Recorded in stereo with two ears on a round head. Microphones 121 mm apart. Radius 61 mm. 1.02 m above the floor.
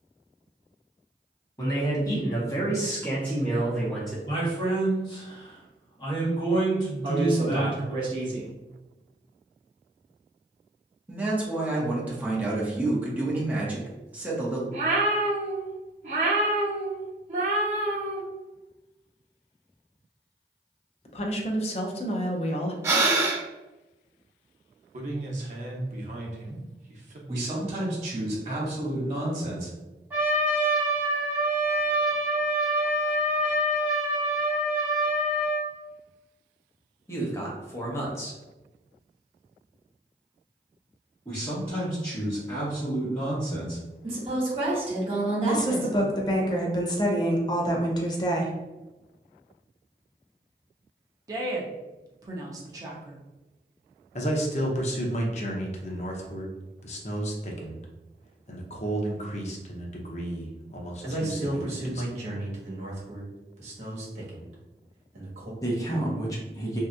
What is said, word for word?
When they had eaten a very scanty meal, they went to My friends, I am going to I'll do do so, that. doctor. Rest easy. That's why I wanted to find out if you could do any magic, said the little. Meow, meow, meow. The punishment of self-denial we all. Putting his hand behind him, he felt. We sometimes choose absolute nonsense. You've got four months. We sometimes choose absolute nonsense. And suppose Christ had gone on that. This was the book the banker had been studying all that winter's day. Dead, pronounced the tracker. As I still pursued my journey to the northward, the snows thickened, and the cold increased in a degree almost. As I still pursued my journey to the northward, the snows thickened, and the cold. The account which he gave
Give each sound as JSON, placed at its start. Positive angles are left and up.
{"t": 1.6, "sound": "a man speaking", "side_deg": 25, "distance_m": 1.0}
{"t": 4.2, "sound": "a man speaking", "side_deg": 35, "distance_m": 1.5}
{"t": 7.0, "sound": "a man speaking", "side_deg": -35, "distance_m": 0.7}
{"t": 11.1, "sound": "a man speaking", "side_deg": -10, "distance_m": 1.0}
{"t": 14.7, "sound": "a cat meowing", "side_deg": -50, "distance_m": 1.1}
{"t": 21.1, "sound": "a woman speaking", "side_deg": 50, "distance_m": 0.5}
{"t": 22.8, "sound": "breathing", "side_deg": -20, "distance_m": 0.5}
{"t": 24.9, "sound": "a man speaking", "side_deg": -55, "distance_m": 0.9}
{"t": 27.3, "sound": "a man speaking", "side_deg": -45, "distance_m": 1.2}
{"t": 30.1, "sound": "a trumpet", "side_deg": -15, "distance_m": 1.5}
{"t": 37.1, "sound": "a man speaking", "side_deg": 20, "distance_m": 1.0}
{"t": 41.2, "sound": "a man speaking", "side_deg": 15, "distance_m": 1.8}
{"t": 44.0, "sound": "a woman speaking", "side_deg": -40, "distance_m": 1.3}
{"t": 45.5, "sound": "a woman speaking", "side_deg": 30, "distance_m": 0.6}
{"t": 51.3, "sound": "a woman speaking", "side_deg": -25, "distance_m": 0.6}
{"t": 54.1, "sound": "a man speaking", "side_deg": 50, "distance_m": 0.6}
{"t": 61.0, "sound": "a man speaking", "side_deg": -50, "distance_m": 1.2}
{"t": 65.6, "sound": "a man speaking", "side_deg": 25, "distance_m": 0.8}